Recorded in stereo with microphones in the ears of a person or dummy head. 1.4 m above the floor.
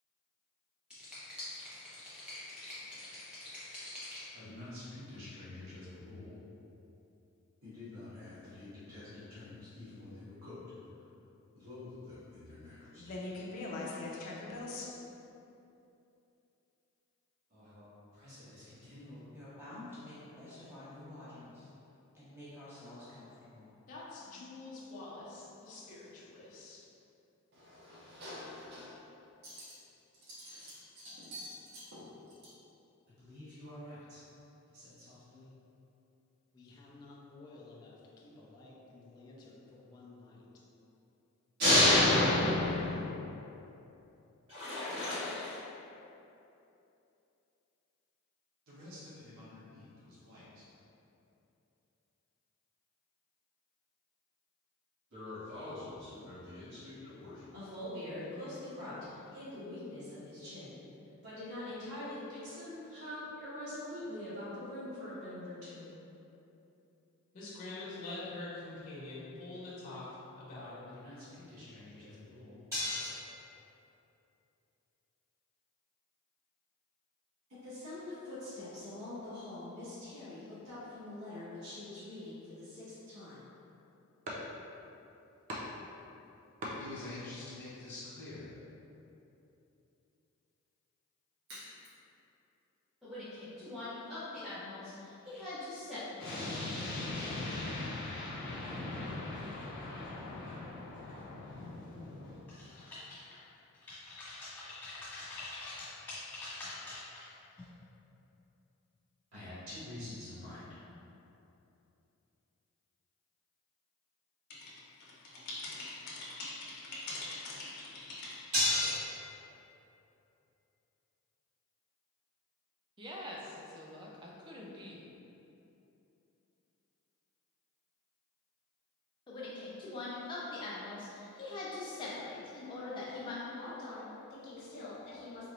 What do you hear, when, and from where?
0.9 s a finger snap: 5° right (ahead or behind), 1.1 m
4.3 s a man speaking: 75° right (ahead or behind), 1.4 m
7.6 s a man speaking: 70° right (ahead or behind), 1.2 m
13.0 s a woman speaking: 50° left (ahead or behind), 0.7 m
17.5 s a man speaking: 45° right (ahead or behind), 1.7 m
19.3 s a woman speaking: 15° right (ahead or behind), 1.2 m
23.9 s a woman speaking: 45° left (ahead or behind), 1.1 m
27.5 s a sliding door: 60° right (ahead or behind), 0.8 m
29.4 s cutlery clinking: 55° right (ahead or behind), 1.1 m
33.1 s a man speaking: 50° right (ahead or behind), 1.3 m
36.5 s a man speaking: 25° left (ahead or behind), 0.7 m
41.6 s a door slam: 55° right (ahead or behind), 1.7 m
44.5 s a splash: 30° right (ahead or behind), 1.9 m
48.7 s a man speaking: 80° right, 1.0 m
55.1 s a man speaking: 65° right (ahead or behind), 1.6 m
57.5 s a woman speaking: 70° right (ahead or behind), 1.6 m
62.3 s a woman speaking: 80° right, 1.9 m
67.3 s a man speaking: 50° left (ahead or behind), 1.5 m
70.8 s a man speaking: 50° right (ahead or behind), 1.6 m
72.7 s dishes clattering: 20° right (ahead or behind), 1.7 m
77.5 s a woman speaking: 75° right (ahead or behind), 1.9 m
84.3 s chopping: 40° right (ahead or behind), 0.5 m
86.8 s a man speaking: 10° left (ahead or behind), 1.6 m
91.5 s a crack: 65° right (ahead or behind), 1.5 m
93.0 s a woman speaking: 5° right (ahead or behind), 1.6 m
96.2 s an explosion: 15° left (ahead or behind), 1.1 m
102.5 s typing on a keyboard: 10° left (ahead or behind), 1.5 m
109.3 s a man speaking: 80° right, 1.7 m
114.5 s writing: 60° left (ahead or behind), 0.8 m
118.5 s dishes clattering: 45° right (ahead or behind), 1.9 m
123.0 s a woman speaking: 25° right (ahead or behind), 0.5 m
129.3 s a woman speaking: 25° left (ahead or behind), 0.8 m
133.4 s a woman speaking: 50° left (ahead or behind), 1.3 m